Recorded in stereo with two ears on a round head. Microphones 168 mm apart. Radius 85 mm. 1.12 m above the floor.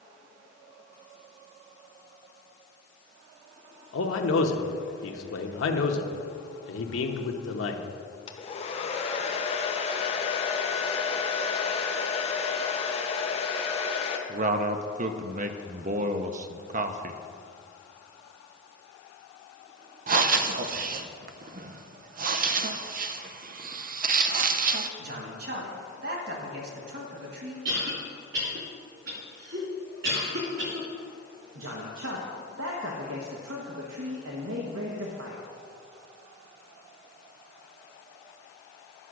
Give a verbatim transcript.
"Oh, I knows him," he exclaimed. "I knows him," and he beamed with delight. Run up quick and make him boil us some coffee. Johnny Chuck backed up against the trunk of a tree. Johnny Chuck backed up against the trunk of a tree and made ready to fight.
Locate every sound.
3.9 s a man speaking: 75° left (ahead or behind), 1.0 m
8.3 s a hair dryer: 35° left (ahead or behind), 0.9 m
14.3 s a man speaking: 40° right (ahead or behind), 0.6 m
20.1 s breathing: 45° right (ahead or behind), 0.5 m
25.0 s a man speaking: 55° right (ahead or behind), 1.9 m
27.6 s a cough: 65° right (ahead or behind), 3 m
31.6 s a man speaking: 75° right (ahead or behind), 1.1 m